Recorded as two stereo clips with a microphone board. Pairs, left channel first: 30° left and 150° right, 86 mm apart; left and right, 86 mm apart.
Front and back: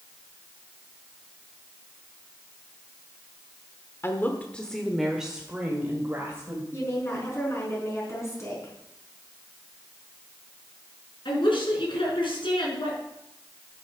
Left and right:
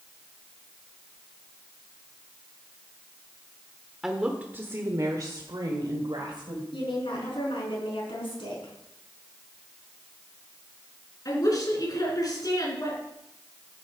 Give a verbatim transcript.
I looked to see the mare spring and grasp him. You need not have reminded me of the mistake. I wish that you could understand what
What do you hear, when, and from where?
4.0 s a woman speaking: 10° right, 1.3 m; by 6.6 s 90° right, 2.5 m
6.7 s a woman speaking: 85° left, 5.5 m
11.2 s a woman speaking: 45° left, 6 m